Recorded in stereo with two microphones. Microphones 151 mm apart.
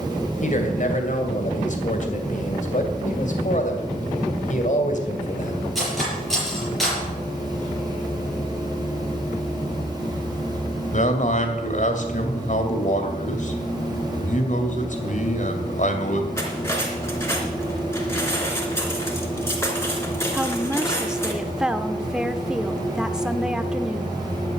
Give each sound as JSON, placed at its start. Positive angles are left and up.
{"t": 0.4, "sound": "a man speaking", "side_deg": 55, "distance_m": 2.5}
{"t": 5.8, "sound": "cutlery clinking", "side_deg": 0, "distance_m": 7.0}
{"t": 10.9, "sound": "a man speaking", "side_deg": 55, "distance_m": 2.5}
{"t": 16.4, "sound": "cutlery clinking", "side_deg": 15, "distance_m": 3.0}
{"t": 20.3, "sound": "a woman speaking", "side_deg": -5, "distance_m": 0.8}